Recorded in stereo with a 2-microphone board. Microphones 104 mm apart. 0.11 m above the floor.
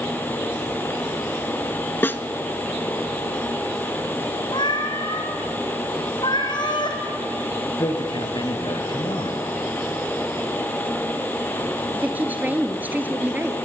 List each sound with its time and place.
2.0 s a snare drum: 20° left (ahead or behind), 0.7 m
4.5 s a cat meowing: 45° left (ahead or behind), 3.5 m
7.8 s a man speaking: 45° left (ahead or behind), 2.5 m
11.9 s a woman speaking: 15° right (ahead or behind), 1.5 m